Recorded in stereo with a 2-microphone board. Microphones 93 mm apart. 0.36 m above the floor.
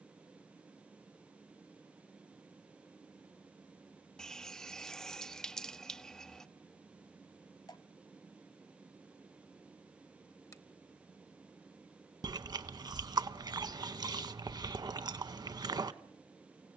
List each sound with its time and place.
4.2 s a running tap: 5° left (ahead or behind), 0.5 m
7.7 s dripping: 50° left (ahead or behind), 0.7 m
10.5 s a finger snap: 35° left (ahead or behind), 1.0 m
12.2 s chewing: 50° right (ahead or behind), 0.7 m